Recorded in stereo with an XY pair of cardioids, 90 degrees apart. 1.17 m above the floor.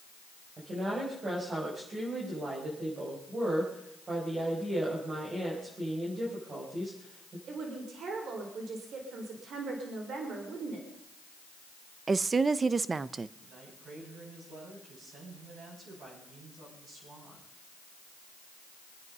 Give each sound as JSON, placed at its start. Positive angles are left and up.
{"t": 0.6, "sound": "a woman speaking", "azimuth_deg": -45, "distance_m": 5.5}
{"t": 7.5, "sound": "a woman speaking", "azimuth_deg": -70, "distance_m": 4.0}
{"t": 12.1, "sound": "a woman speaking", "azimuth_deg": -35, "distance_m": 0.7}
{"t": 13.4, "sound": "a man speaking", "azimuth_deg": -60, "distance_m": 9.5}